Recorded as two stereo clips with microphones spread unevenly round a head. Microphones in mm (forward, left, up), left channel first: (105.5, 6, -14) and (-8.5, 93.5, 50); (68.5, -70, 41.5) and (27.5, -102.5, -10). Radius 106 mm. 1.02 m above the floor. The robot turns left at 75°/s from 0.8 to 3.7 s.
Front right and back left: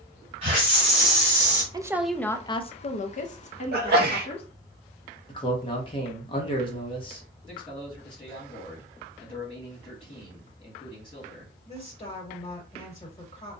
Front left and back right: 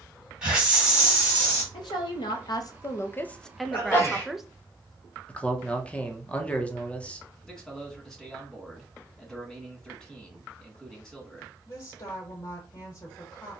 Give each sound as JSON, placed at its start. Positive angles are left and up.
{"t": 0.4, "sound": "a hiss", "azimuth_deg": -145, "distance_m": 1.3}
{"t": 1.7, "sound": "a woman speaking", "azimuth_deg": 70, "distance_m": 0.6}
{"t": 3.7, "sound": "a sneeze", "azimuth_deg": 150, "distance_m": 0.8}
{"t": 5.3, "sound": "a man speaking", "azimuth_deg": -60, "distance_m": 0.9}
{"t": 7.5, "sound": "a man speaking", "azimuth_deg": -70, "distance_m": 1.7}
{"t": 11.7, "sound": "a woman speaking", "azimuth_deg": 5, "distance_m": 1.0}